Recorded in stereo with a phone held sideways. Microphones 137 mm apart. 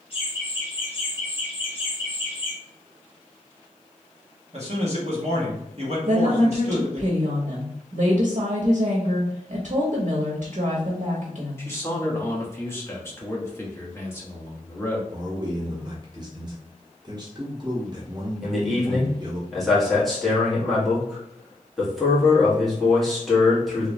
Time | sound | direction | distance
0.1 | laughter | 45° left (ahead or behind) | 1.0 m
4.5 | a man speaking | 50° right (ahead or behind) | 1.5 m
6.1 | a woman speaking | 70° right (ahead or behind) | 1.1 m
11.6 | a man speaking | 20° left (ahead or behind) | 1.1 m
15.1 | a man speaking | 30° right (ahead or behind) | 1.0 m
18.4 | a man speaking | centre (ahead or behind) | 1.8 m